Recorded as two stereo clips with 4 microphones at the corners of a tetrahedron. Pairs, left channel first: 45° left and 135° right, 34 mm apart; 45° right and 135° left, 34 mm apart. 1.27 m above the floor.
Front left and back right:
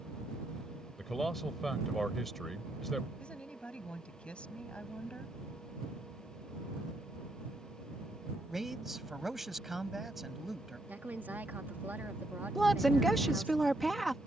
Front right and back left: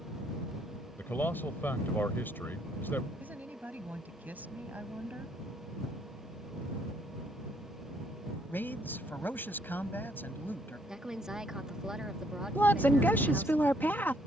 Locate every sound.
1.0 s a man speaking: 35° right
3.2 s a woman speaking: 105° left
8.5 s a man speaking: 50° right
10.9 s a woman speaking: 155° right
12.6 s a woman speaking: 40° right